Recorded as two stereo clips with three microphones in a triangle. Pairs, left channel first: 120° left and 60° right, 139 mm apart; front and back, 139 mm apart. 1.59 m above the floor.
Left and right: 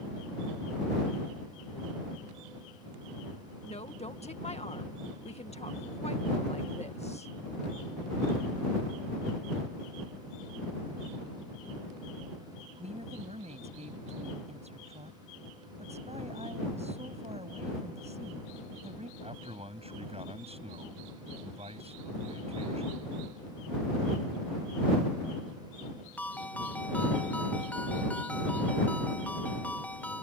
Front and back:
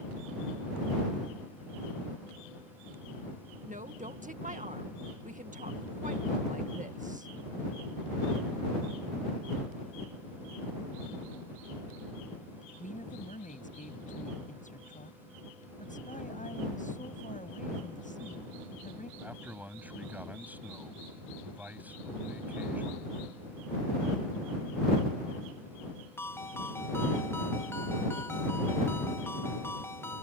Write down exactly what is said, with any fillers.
No, don't take my arm. We can talk quite well like this. Queen of the Mermaids gave it to me, answered Trot. That's why I was so far away from the sea. The river. After lunch, we got on snow, with ice only occasionally.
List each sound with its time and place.
3.6 s a woman speaking: 160° left
12.6 s a woman speaking: 20° right
19.2 s a man speaking: 100° right
26.2 s a ringtone: 50° left